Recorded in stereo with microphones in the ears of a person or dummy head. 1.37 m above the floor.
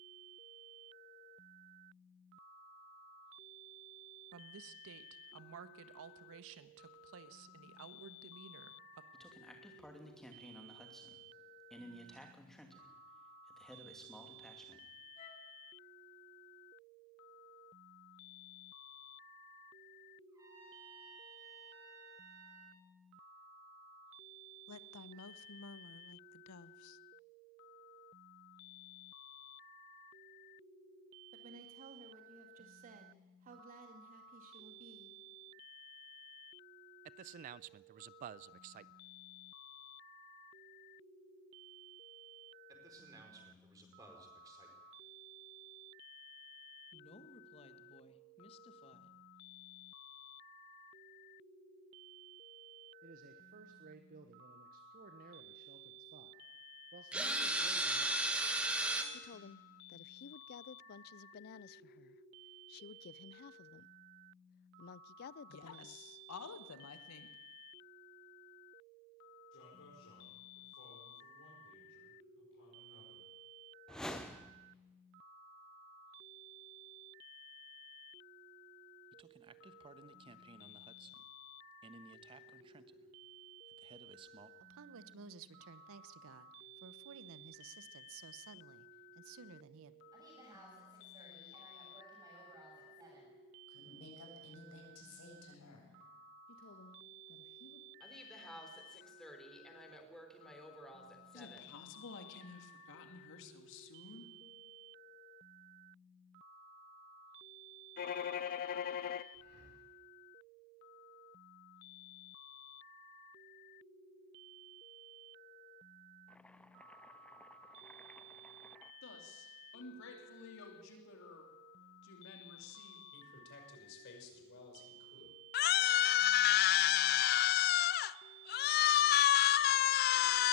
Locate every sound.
4.3 s a woman speaking: 75° right (ahead or behind), 1.3 m
9.1 s a man speaking: 5° left (ahead or behind), 2.5 m
15.2 s a flute: 40° left (ahead or behind), 2 m
20.3 s a trumpet: 15° right (ahead or behind), 7 m
24.7 s a woman speaking: 85° left, 0.9 m
31.3 s a woman speaking: 40° right (ahead or behind), 2 m
37.0 s a man speaking: 45° right (ahead or behind), 0.5 m
42.7 s a man speaking: 20° right (ahead or behind), 5 m
46.9 s a woman speaking: 35° left (ahead or behind), 1.5 m
53.0 s a man speaking: 50° right (ahead or behind), 1.4 m
57.1 s a drill: 5° right (ahead or behind), 1.9 m
59.1 s a woman speaking: 55° left (ahead or behind), 0.5 m
65.5 s a woman speaking: 85° left, 1.3 m
69.5 s a man speaking: 80° left, 5.5 m
73.9 s a whoosh: centre (ahead or behind), 1.2 m
79.1 s a man speaking: 30° right (ahead or behind), 1.3 m
84.6 s a woman speaking: 80° right, 1.1 m
90.1 s a woman speaking: 20° right (ahead or behind), 7.5 m
93.7 s a woman speaking: 90° left, 8 m
96.5 s a woman speaking: 65° left (ahead or behind), 1.9 m
98.0 s a woman speaking: centre (ahead or behind), 4 m
101.3 s a woman speaking: 75° left (ahead or behind), 3 m
108.0 s a violin: 50° left (ahead or behind), 0.6 m
109.3 s breathing: 70° right (ahead or behind), 8.5 m
116.3 s chopping: 5° left (ahead or behind), 1.1 m
119.0 s a woman speaking: 70° left (ahead or behind), 3.5 m
123.1 s a man speaking: 65° left (ahead or behind), 5.5 m
125.5 s a scream: 50° left (ahead or behind), 0.7 m